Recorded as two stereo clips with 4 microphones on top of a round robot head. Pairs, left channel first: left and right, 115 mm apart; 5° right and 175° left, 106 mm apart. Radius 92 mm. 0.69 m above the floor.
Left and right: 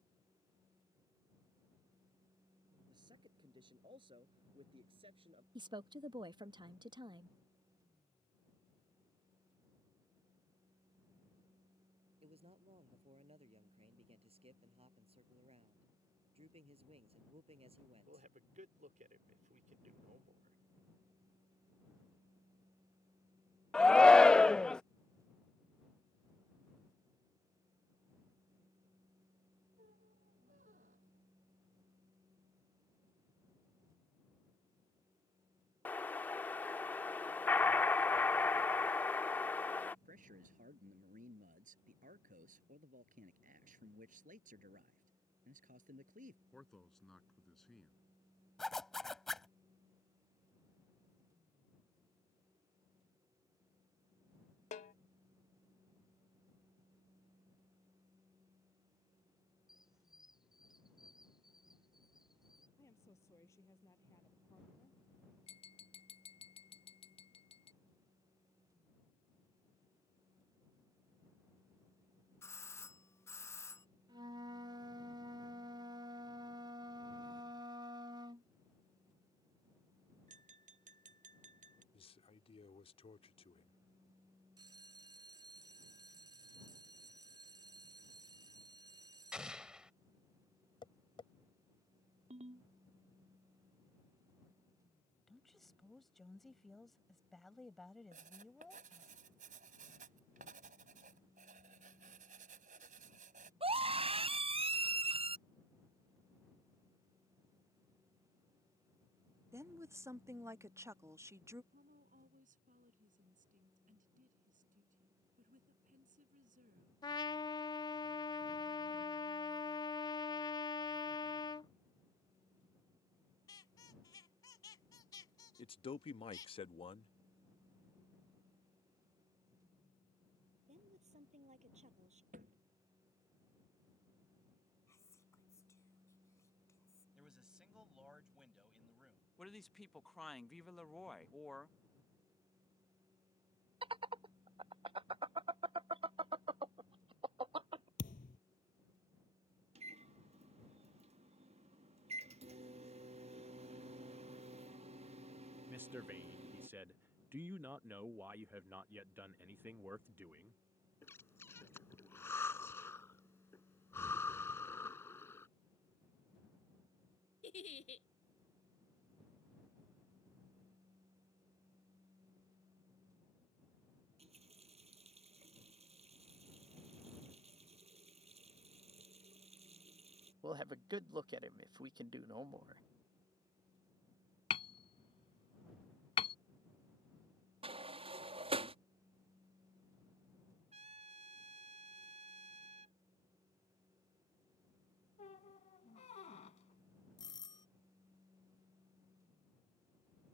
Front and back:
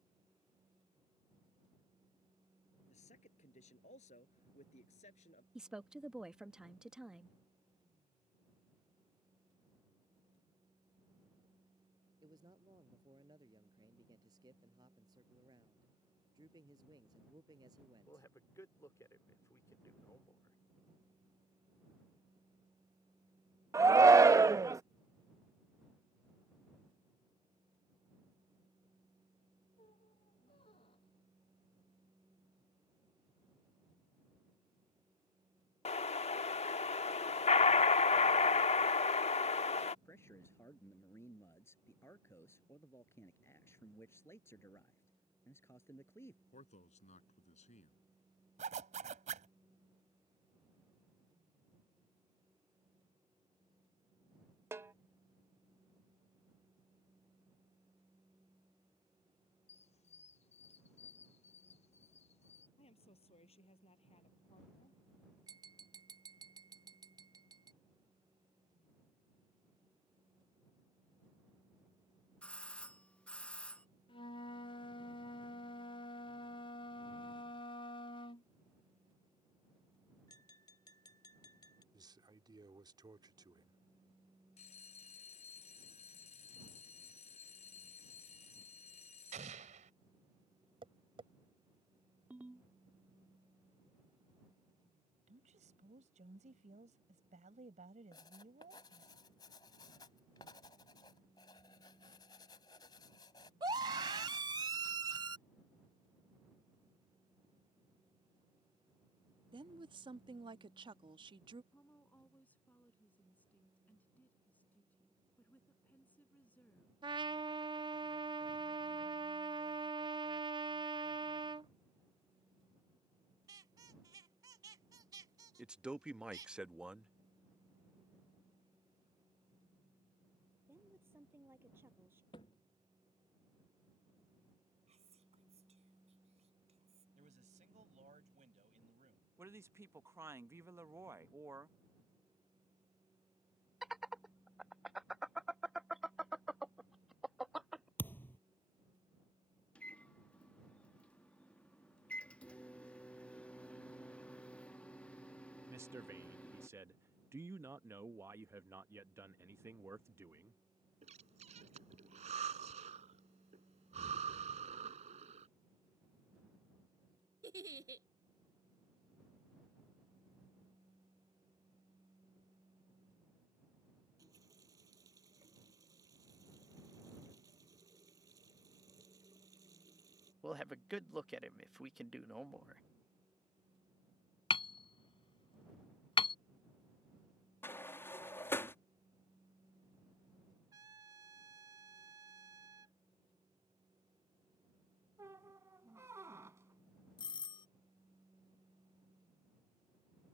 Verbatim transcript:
The second condition also, with the exception of... He spoke to the boy from time to time. It was not long before another young crane began to skip and hop and circle around, drooping his wings and whooping as he went. We'll have a good look at him if we can do no more. Pressure is hardened the marine muds, the arkose, or the volcanic ash from which slates are derived, and has caused them to cleave. Porthos knocked with his hand. I am so sorry she has not had a partner. This idea was torture to him. Don't you suppose Jonesy feels as badly about it as we will? Then with something like a chuckle, she drew... Momo always followed his instinct and did his duty, but with a pensive reserve. It's Dopey Mike, said one. Then with something like a chuckle, she... There was a single large window in the room. What are these people crying, Vive le Roi, or... Mister Vane, he said, do you not know why you have not yet done anything worth doing? We'll have a good look at him if we can do no more.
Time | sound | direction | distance
2.9 | a man speaking | 30° right | ?
5.5 | a woman speaking | 105° right | ?
12.2 | a man speaking | 125° right | ?
18.1 | a man speaking | 75° right | ?
23.7 | a shout | 165° left | ?
29.8 | a squeak | 60° right | ?
35.9 | an explosion | 10° left | ?
40.0 | a man speaking | 80° right | ?
46.5 | a man speaking | straight ahead | ?
48.6 | a zipper | 175° left | ?
54.7 | a snare drum | 105° left | ?
59.7 | a squeak | 5° right | ?
62.8 | a woman speaking | 20° left | ?
65.5 | tapping | 125° left | ?
72.4 | a doorbell | 60° left | ?
74.1 | a flute | 40° right | ?
80.3 | tapping | 70° right | ?
81.9 | a man speaking | 125° left | ?
84.6 | a bell | 30° right | ?
89.3 | an explosion | 175° right | ?
90.8 | tapping | 135° left | ?
92.3 | a ringtone | 110° right | ?
95.3 | a woman speaking | straight behind | ?
98.1 | writing | 70° right | ?
103.6 | a scream | 125° right | ?
109.5 | a woman speaking | 155° right | ?
111.7 | a woman speaking | 85° right | ?
117.0 | a trumpet | 140° left | ?
123.5 | a squeak | 135° left | ?
125.6 | a man speaking | 95° left | ?
130.7 | a woman speaking | 110° right | ?
132.3 | a thud | 65° right | ?
134.9 | whispering | 155° left | ?
137.2 | a man speaking | 175° right | ?
139.4 | a woman speaking | 175° left | ?
143.8 | laughter | 100° right | ?
148.0 | a thud | 65° left | ?
149.8 | a microwave | 85° right | ?
155.7 | a man speaking | 150° right | ?
161.0 | breathing | 160° left | ?
167.4 | a giggle | 115° left | ?
174.2 | a running tap | 120° right | ?
180.4 | a man speaking | 100° right | ?
184.5 | hammering | 30° left | ?
187.6 | a sliding door | 70° right | ?
190.7 | a trumpet | 120° right | ?
195.2 | a squeak | 110° left | ?
197.2 | a doorbell | 35° left | ?